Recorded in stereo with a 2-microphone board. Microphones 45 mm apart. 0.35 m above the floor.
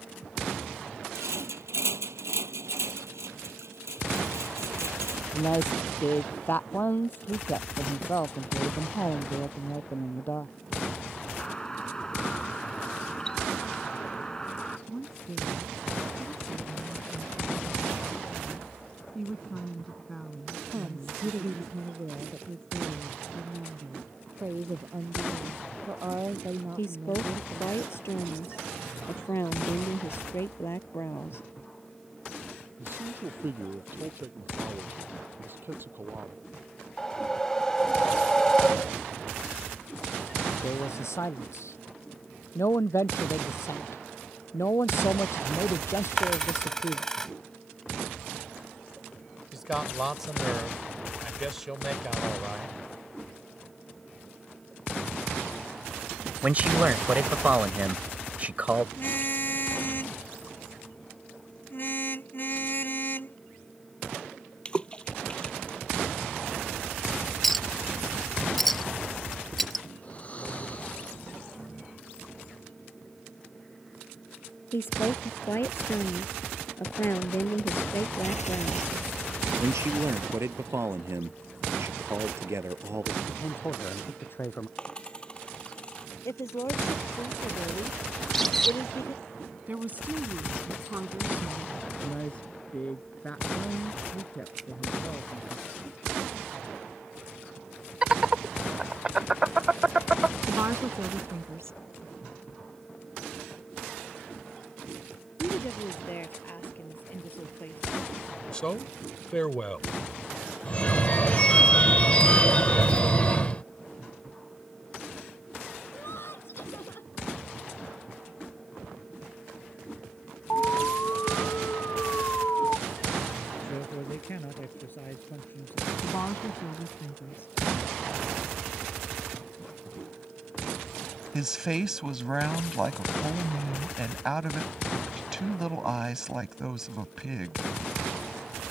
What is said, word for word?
Nice big fat ones he kept for himself until his companions were up and open in the dark. He would climb into the valley. Hence, Peter became aware that his days were numbered. Praise of unbelief, for are they not He spoke with quiet sternness, a frown bending his straight black brows. The central figure of Toltec mythology is Quetzalcoatl. There was a silence. No one ventured into sight. No one so much as made a gesture of disapproval. She's got lots of nerve. I guess she'll make out all right. When she learned what had befallen him, she called. He spoke with quiet sternness, a frown bending his straight black brows. When she learned what had befallen him, she called together all the people and told her and took the tray from. If his lordship thinks so dirty, it is because there was still room for hunger and nice big fat ones he kept for himself. The bars were filled with drinkers. Who was there to ask in this imbecile place? So, farewell. Therefore, they cannot exercise functions of the bars were filled with drinkers. His face was round like a full moon, and out of it two little eyes like those of a pig.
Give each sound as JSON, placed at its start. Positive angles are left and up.
{"t": 1.1, "sound": "a rattle", "side_deg": -75}
{"t": 5.3, "sound": "a woman speaking", "side_deg": 40}
{"t": 11.4, "sound": "a doorbell", "side_deg": 15}
{"t": 14.9, "sound": "a woman speaking", "side_deg": 5}
{"t": 20.7, "sound": "a woman speaking", "side_deg": -60}
{"t": 26.8, "sound": "a woman speaking", "side_deg": 65}
{"t": 32.8, "sound": "a man speaking", "side_deg": -55}
{"t": 37.0, "sound": "a whoosh", "side_deg": 15}
{"t": 40.6, "sound": "a man speaking", "side_deg": 75}
{"t": 46.2, "sound": "a dropped coin", "side_deg": 15}
{"t": 49.5, "sound": "a man speaking", "side_deg": -5}
{"t": 56.4, "sound": "a man speaking", "side_deg": -35}
{"t": 59.0, "sound": "a car horn", "side_deg": 45}
{"t": 64.7, "sound": "a splash", "side_deg": 25}
{"t": 67.4, "sound": "a clink", "side_deg": 0}
{"t": 70.0, "sound": "snoring", "side_deg": 35}
{"t": 74.7, "sound": "a woman speaking", "side_deg": 60}
{"t": 79.6, "sound": "a man speaking", "side_deg": -80}
{"t": 83.3, "sound": "a man speaking", "side_deg": 55}
{"t": 84.8, "sound": "a dropped coin", "side_deg": 25}
{"t": 86.2, "sound": "a woman speaking", "side_deg": 80}
{"t": 88.1, "sound": "a bird", "side_deg": 10}
{"t": 89.7, "sound": "a woman speaking", "side_deg": -35}
{"t": 92.0, "sound": "a woman speaking", "side_deg": 25}
{"t": 94.6, "sound": "a finger snap", "side_deg": 5}
{"t": 98.0, "sound": "laughter", "side_deg": -20}
{"t": 100.5, "sound": "a woman speaking", "side_deg": -70}
{"t": 105.4, "sound": "a woman speaking", "side_deg": 40}
{"t": 108.5, "sound": "a man speaking", "side_deg": 20}
{"t": 110.7, "sound": "a phone ringing", "side_deg": 30}
{"t": 115.9, "sound": "laughter", "side_deg": 55}
{"t": 120.5, "sound": "an alarm", "side_deg": 45}
{"t": 123.7, "sound": "a man speaking", "side_deg": 50}
{"t": 126.0, "sound": "a woman speaking", "side_deg": 55}
{"t": 131.3, "sound": "a woman speaking", "side_deg": -10}